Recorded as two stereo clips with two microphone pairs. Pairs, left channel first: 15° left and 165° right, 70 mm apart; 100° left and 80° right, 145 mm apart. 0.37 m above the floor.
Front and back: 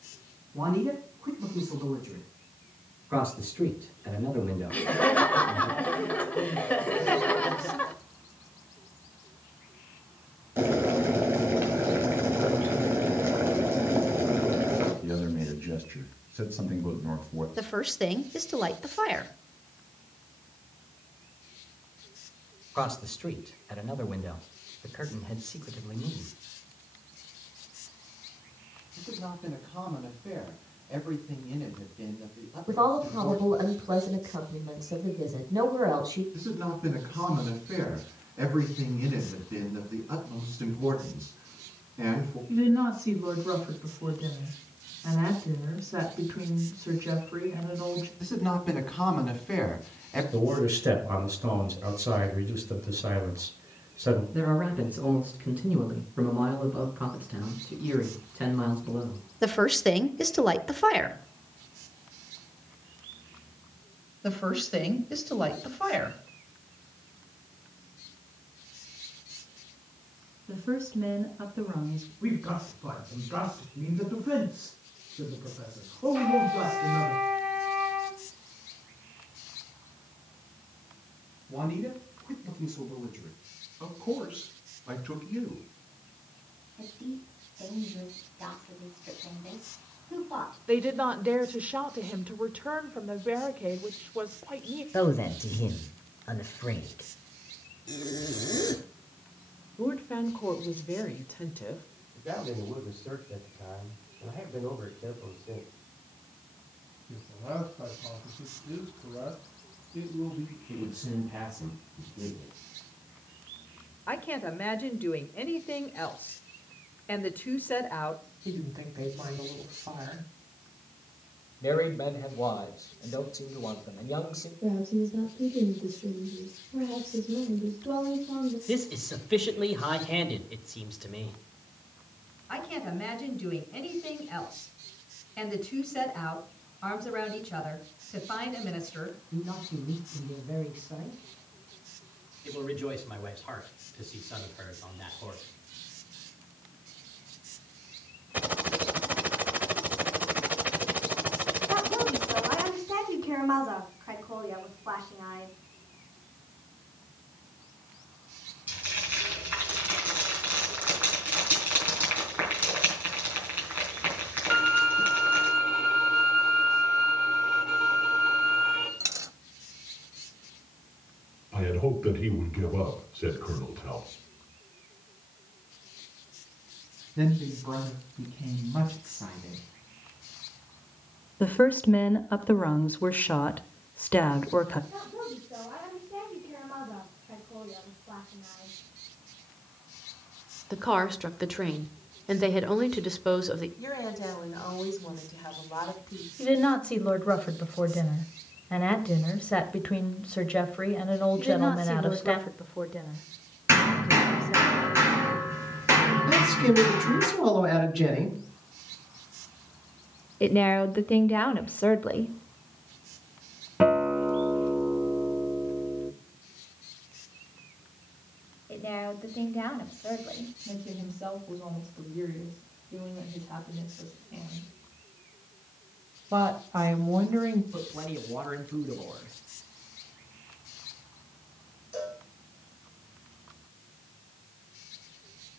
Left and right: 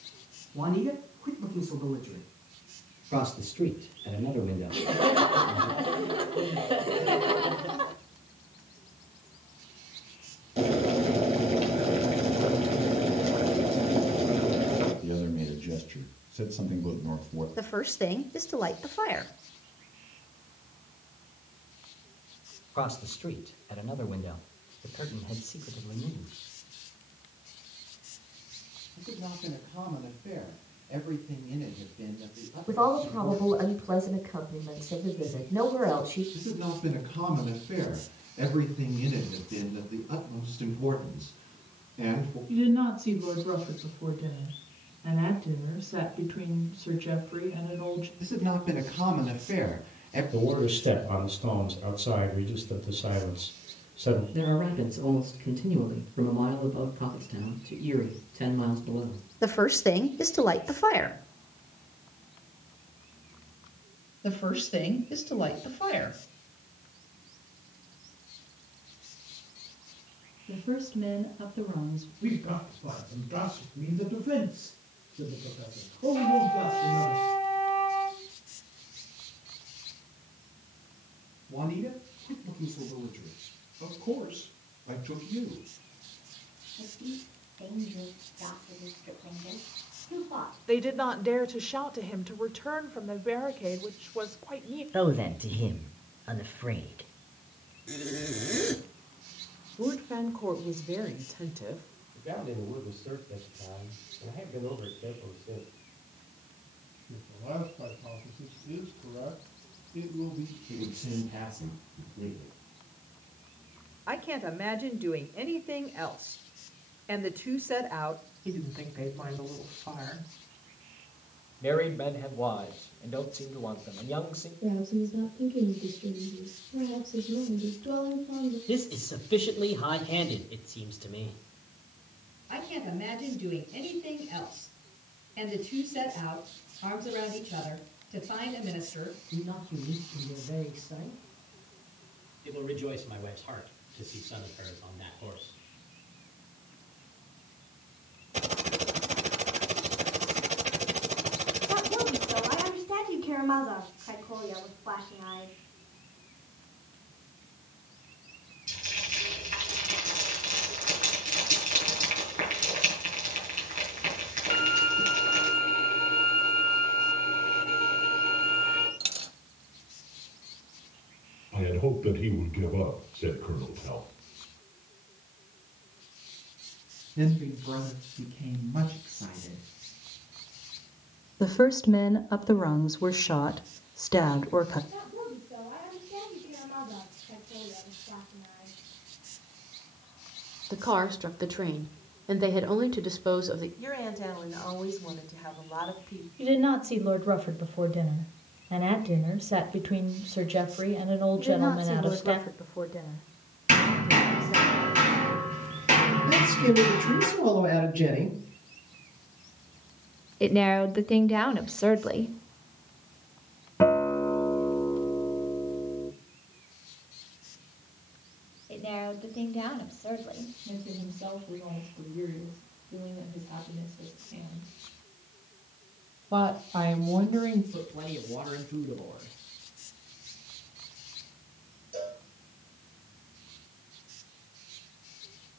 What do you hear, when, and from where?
0.5 s a man speaking: 120° right, 3.5 m
3.1 s a man speaking: 100° right, 6.5 m
4.7 s laughter: 45° right, 1.2 m
10.6 s boiling: 110° right, 2.5 m
15.0 s a man speaking: 110° right, 3 m
17.6 s a woman speaking: 125° left, 0.8 m
22.8 s a man speaking: 100° left, 1.9 m
29.0 s a man speaking: 90° right, 8.5 m
32.7 s a woman speaking: 150° right, 3 m
36.3 s a man speaking: 110° right, 5 m
42.5 s a woman speaking: 115° right, 4.5 m
48.2 s a man speaking: 70° right, 3 m
50.3 s a man speaking: 120° right, 5 m
54.3 s a man speaking: 95° right, 4 m
59.4 s a woman speaking: 105° left, 0.8 m
64.2 s a woman speaking: 110° left, 1.9 m
70.5 s a woman speaking: 115° right, 4.5 m
72.2 s a man speaking: 90° right, 5 m
76.2 s a flute: 125° left, 1.6 m
81.5 s a man speaking: 90° right, 8.5 m
83.8 s a man speaking: 90° right, 4.5 m
86.8 s a woman speaking: 85° right, 8 m
90.7 s a woman speaking: 160° right, 0.8 m
94.9 s a man speaking: 10° right, 1.2 m
97.9 s a zipper: 15° left, 1.7 m
99.8 s a woman speaking: 25° right, 1.1 m
102.2 s a man speaking: 95° right, 9.5 m
107.1 s a man speaking: 110° right, 8 m
110.7 s a man speaking: 85° right, 8 m
114.1 s a woman speaking: 20° right, 1.0 m
118.5 s a woman speaking: 160° right, 2.5 m
121.6 s a man speaking: 30° left, 1.8 m
124.6 s a woman speaking: 105° right, 9.5 m
128.7 s a man speaking: 115° left, 1.9 m
132.5 s a woman speaking: 70° right, 3.5 m
139.3 s a man speaking: 100° right, 3.5 m
142.4 s a man speaking: 70° right, 3 m
148.3 s typing on a keyboard: 105° right, 0.8 m
151.7 s a woman speaking: 135° right, 3.5 m
158.7 s frying: 100° right, 4 m
164.5 s a violin: 85° right, 1.3 m
169.0 s a dropped coin: 125° right, 0.7 m
171.5 s a man speaking: 90° right, 7.5 m
177.2 s a woman speaking: 95° right, 3 m
181.4 s a woman speaking: 60° left, 0.9 m
184.9 s a woman speaking: 105° right, 9.5 m
190.7 s a woman speaking: 85° right, 0.9 m
193.8 s a woman speaking: 30° left, 2.5 m
196.4 s a woman speaking: 55° right, 1.6 m
201.4 s a woman speaking: 85° left, 0.8 m
203.7 s hammering: 110° right, 5 m
206.3 s a man speaking: 80° right, 4.5 m
210.4 s a woman speaking: 20° left, 0.8 m
213.8 s a guitar: 150° left, 0.5 m
218.7 s a woman speaking: 65° left, 2.0 m
220.7 s a woman speaking: 90° right, 9.5 m
226.3 s a woman speaking: 125° right, 1.7 m
227.7 s a man speaking: 105° right, 3 m
231.9 s a cowbell: 95° right, 8.5 m